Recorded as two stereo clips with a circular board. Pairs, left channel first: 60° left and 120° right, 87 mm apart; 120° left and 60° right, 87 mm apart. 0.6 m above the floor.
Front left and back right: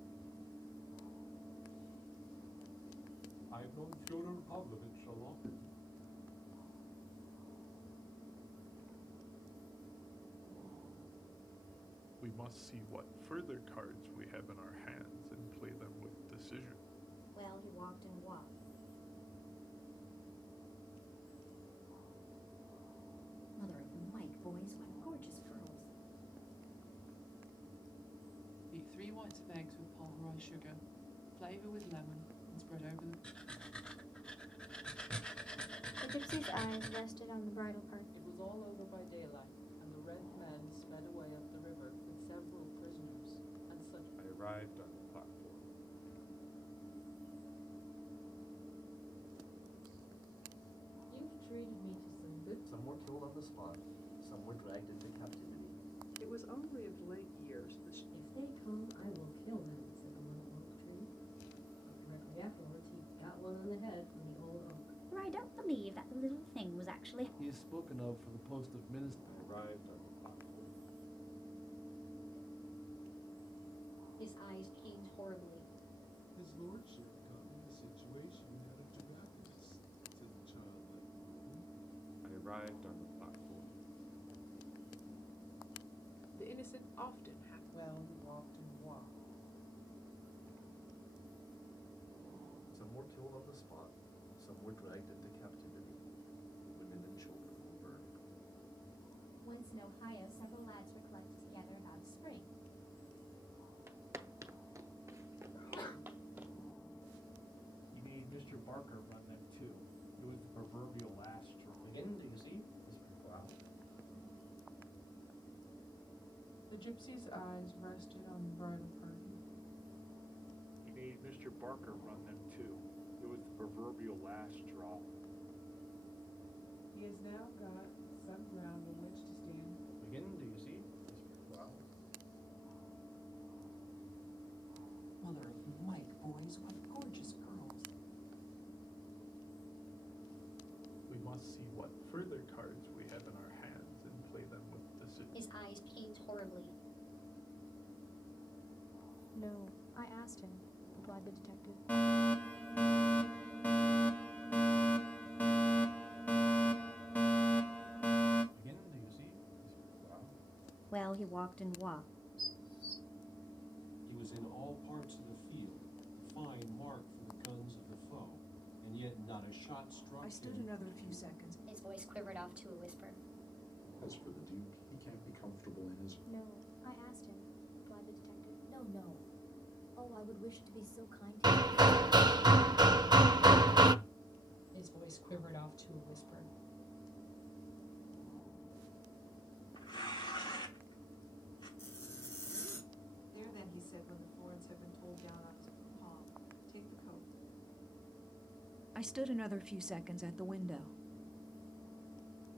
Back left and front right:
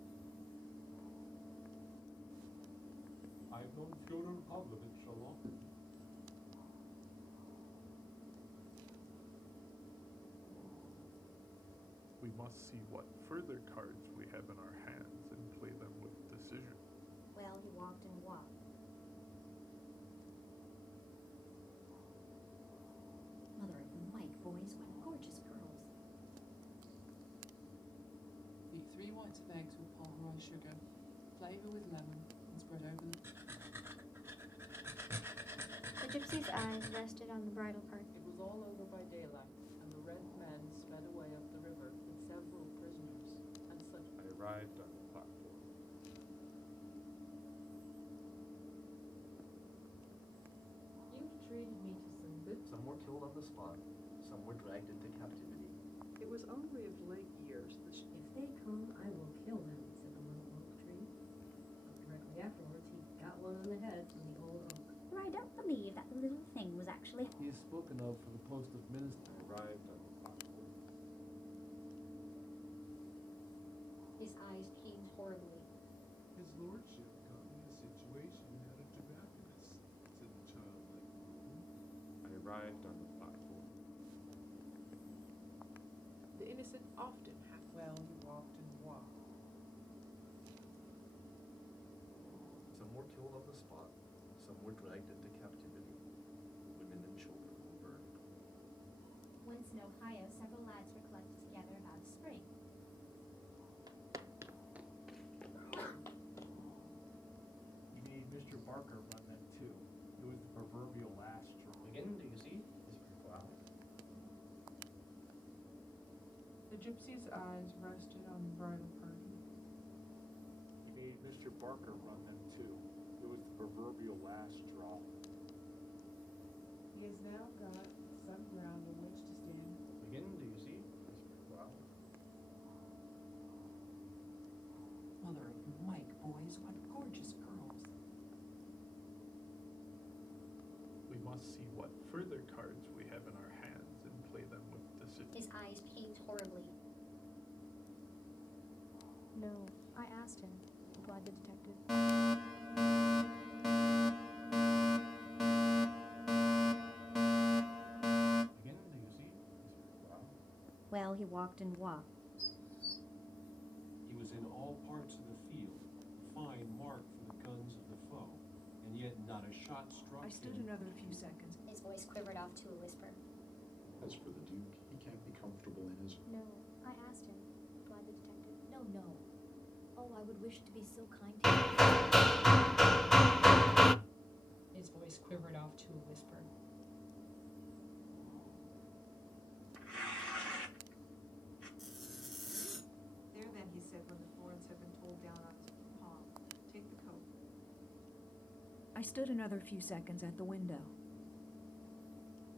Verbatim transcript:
I've known children Pavlovich a lot. We must see what further cards we have in our hands and play them with decision. Well, he walked and walked. Mother of Mike, boys, what gorgeous girls. Beat three whites of eggs with pulverized sugar, flavor with lemon, and spread over the... The gypsy's eyes rested on the bridal cart. It was all over by daylight, and the red men sped away up the river with several prisoners, and such... I arrived on the platform. You treated me to some good... Some were killed on the spot, some were dragged into captivity. It was only of late years that... If they come, I will kill them, said the little oak tree. But directly afterwards, he got one on the head from the old oak. I don't believe that the little thing was actually... He is spoken of for the post of minister. I arrived on the platform. His eyes pained horribly. His lordship got me a situation at a tobacconist, said the childlike woman. I arrived on the platform. The innocent often have well walked and walked. Some were killed on the spot. Some were dragged into captivity. Women and children were burned. Once in Ohio, several lads were collected together about a spring. You made Mister Barker run that too. It was the proverbial last straw. Again, do you see? It's pretty wow. The gypsy's eyes rested on the bridal party. You made Mister Barker run them too. It was the proverbial last straw. He has now got some ground on which to stand. Again, do you see? Wow. Mother of Mike, boys, what gorgeous girls. We must see what further cards we have in our hands and play them with decision. His eyes pained horribly. No, I asked him, replied the detective. Well, he walked and walked. He was in all parts of the field, a fine mark for the guns of the foe, and yet not a shot struck him. I stood another few seconds. His voice quivered off to a whisper. As for the Duke, he can't be comfortable in his... No, I asked him, replied the detective. No, no. Oh, I would wish to be so kind to you. His voice quivered off to a whisper. He said when the thorns had been pulled down on his palm, take the coat. I stood another few seconds at the window.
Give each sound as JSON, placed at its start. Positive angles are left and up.
{"t": 3.5, "sound": "a man speaking", "azimuth_deg": 90, "distance_m": 1.8}
{"t": 5.4, "sound": "a thud", "azimuth_deg": -35, "distance_m": 1.4}
{"t": 12.2, "sound": "a man speaking", "azimuth_deg": -35, "distance_m": 0.6}
{"t": 17.4, "sound": "a woman speaking", "azimuth_deg": 70, "distance_m": 2.0}
{"t": 23.6, "sound": "a woman speaking", "azimuth_deg": 25, "distance_m": 1.2}
{"t": 28.7, "sound": "a woman speaking", "azimuth_deg": 135, "distance_m": 1.4}
{"t": 33.2, "sound": "breathing", "azimuth_deg": -15, "distance_m": 1.0}
{"t": 36.0, "sound": "a woman speaking", "azimuth_deg": 40, "distance_m": 1.4}
{"t": 38.1, "sound": "a woman speaking", "azimuth_deg": 65, "distance_m": 1.6}
{"t": 44.2, "sound": "a man speaking", "azimuth_deg": 0, "distance_m": 1.1}
{"t": 51.1, "sound": "a woman speaking", "azimuth_deg": 40, "distance_m": 2.5}
{"t": 52.7, "sound": "a man speaking", "azimuth_deg": 45, "distance_m": 5.5}
{"t": 56.2, "sound": "a woman speaking", "azimuth_deg": 5, "distance_m": 1.7}
{"t": 58.1, "sound": "a woman speaking", "azimuth_deg": 55, "distance_m": 3.5}
{"t": 65.1, "sound": "a woman speaking", "azimuth_deg": 145, "distance_m": 1.1}
{"t": 67.4, "sound": "a man speaking", "azimuth_deg": -30, "distance_m": 0.8}
{"t": 69.3, "sound": "a man speaking", "azimuth_deg": 60, "distance_m": 3.5}
{"t": 74.2, "sound": "a woman speaking", "azimuth_deg": 75, "distance_m": 1.5}
{"t": 76.4, "sound": "a man speaking", "azimuth_deg": 60, "distance_m": 4.5}
{"t": 82.2, "sound": "a man speaking", "azimuth_deg": 175, "distance_m": 1.1}
{"t": 86.3, "sound": "a woman speaking", "azimuth_deg": 0, "distance_m": 1.7}
{"t": 87.7, "sound": "a woman speaking", "azimuth_deg": 30, "distance_m": 3.0}
{"t": 92.7, "sound": "a man speaking", "azimuth_deg": 30, "distance_m": 2.0}
{"t": 99.4, "sound": "a woman speaking", "azimuth_deg": 45, "distance_m": 2.5}
{"t": 103.9, "sound": "footsteps", "azimuth_deg": -70, "distance_m": 0.8}
{"t": 105.5, "sound": "a sneeze", "azimuth_deg": 55, "distance_m": 2.5}
{"t": 107.9, "sound": "a man speaking", "azimuth_deg": 65, "distance_m": 3.0}
{"t": 111.8, "sound": "a man speaking", "azimuth_deg": 40, "distance_m": 3.0}
{"t": 116.7, "sound": "a woman speaking", "azimuth_deg": 50, "distance_m": 3.0}
{"t": 120.8, "sound": "a man speaking", "azimuth_deg": -50, "distance_m": 1.2}
{"t": 126.9, "sound": "a woman speaking", "azimuth_deg": 80, "distance_m": 2.0}
{"t": 130.0, "sound": "a man speaking", "azimuth_deg": 5, "distance_m": 1.3}
{"t": 135.2, "sound": "a woman speaking", "azimuth_deg": 50, "distance_m": 3.5}
{"t": 141.1, "sound": "a man speaking", "azimuth_deg": 30, "distance_m": 2.0}
{"t": 145.3, "sound": "a woman speaking", "azimuth_deg": 55, "distance_m": 2.5}
{"t": 149.3, "sound": "a woman speaking", "azimuth_deg": 80, "distance_m": 0.8}
{"t": 151.9, "sound": "a fire alarm", "azimuth_deg": 35, "distance_m": 1.5}
{"t": 158.5, "sound": "a man speaking", "azimuth_deg": -105, "distance_m": 1.1}
{"t": 160.9, "sound": "a woman speaking", "azimuth_deg": 10, "distance_m": 0.6}
{"t": 162.4, "sound": "dishes clattering", "azimuth_deg": 50, "distance_m": 2.5}
{"t": 164.1, "sound": "a man speaking", "azimuth_deg": 50, "distance_m": 3.5}
{"t": 170.2, "sound": "a woman speaking", "azimuth_deg": 55, "distance_m": 1.5}
{"t": 171.7, "sound": "a woman speaking", "azimuth_deg": 165, "distance_m": 1.5}
{"t": 174.0, "sound": "a man speaking", "azimuth_deg": 15, "distance_m": 2.0}
{"t": 176.3, "sound": "a woman speaking", "azimuth_deg": 70, "distance_m": 1.8}
{"t": 178.7, "sound": "a woman speaking", "azimuth_deg": 35, "distance_m": 1.9}
{"t": 181.4, "sound": "hammering", "azimuth_deg": -155, "distance_m": 0.5}
{"t": 184.7, "sound": "a woman speaking", "azimuth_deg": 25, "distance_m": 3.0}
{"t": 189.8, "sound": "tearing paper", "azimuth_deg": 40, "distance_m": 4.0}
{"t": 191.8, "sound": "a zipper", "azimuth_deg": 25, "distance_m": 1.3}
{"t": 193.3, "sound": "a woman speaking", "azimuth_deg": 40, "distance_m": 4.0}
{"t": 198.9, "sound": "a woman speaking", "azimuth_deg": 165, "distance_m": 0.6}